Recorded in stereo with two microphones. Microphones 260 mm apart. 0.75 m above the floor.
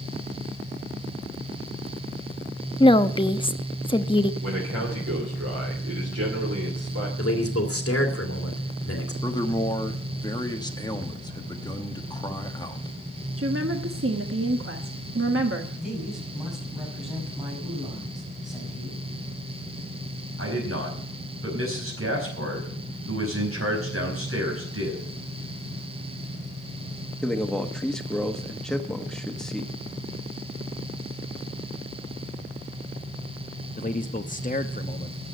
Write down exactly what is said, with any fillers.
No, Beast, said Beauty. When a county goes dry, it is generally inspired. The ladies both stared for a moment, then explained. Furthermore, various ailments had begun to cry out. She remembered the scene at the inquest, and remembered. These must represent my oolongs, said he. I did not, but Missus Gaspard, who was in charge downstairs, did. Killing of all tree squirrels and chipmunks should see. The ladies both stared for a moment,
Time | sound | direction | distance
2.8 | a woman speaking | 20° left (ahead or behind) | 0.7 m
4.4 | a man speaking | 70° right (ahead or behind) | 3 m
7.2 | a man speaking | 60° left (ahead or behind) | 2.5 m
9.2 | a man speaking | 15° left (ahead or behind) | 1.3 m
13.4 | a woman speaking | 55° right (ahead or behind) | 1.2 m
15.8 | a man speaking | centre (ahead or behind) | 6 m
20.4 | a man speaking | 60° right (ahead or behind) | 5 m
27.2 | a man speaking | centre (ahead or behind) | 1.0 m
33.8 | a man speaking | 30° left (ahead or behind) | 0.7 m